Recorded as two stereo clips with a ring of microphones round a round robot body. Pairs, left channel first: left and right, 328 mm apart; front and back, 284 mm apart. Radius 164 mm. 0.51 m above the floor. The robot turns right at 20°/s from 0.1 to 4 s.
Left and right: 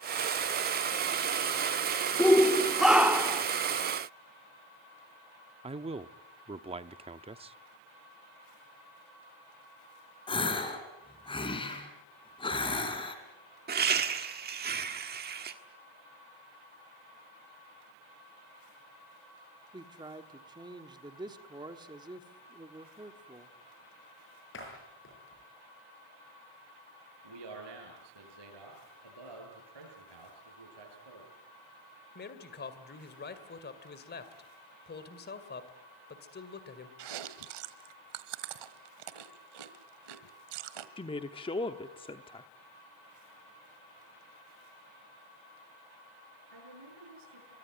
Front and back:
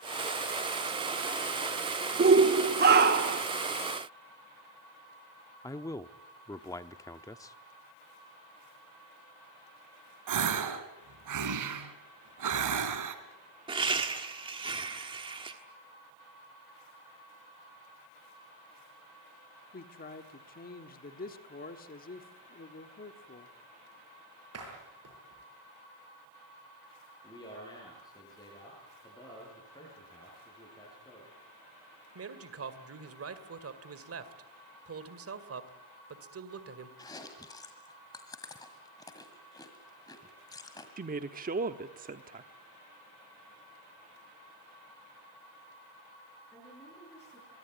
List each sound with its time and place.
2.2 s a shout: 170° left, 1.3 m; by 3.4 s 165° right, 1.3 m
5.6 s a man speaking: 55° right, 0.6 m
10.3 s a gasp: 165° left, 2.5 m
13.7 s laughter: 120° right, 1.5 m
19.7 s a man speaking: 25° right, 1.4 m
24.5 s a door slam: 145° left, 8 m
27.2 s a man speaking: 80° right, 8.5 m
32.1 s a man speaking: 150° left, 2 m
37.0 s chewing: 80° right, 1.5 m
41.0 s a woman speaking: 150° left, 0.9 m
46.5 s a woman speaking: 85° right, 7.5 m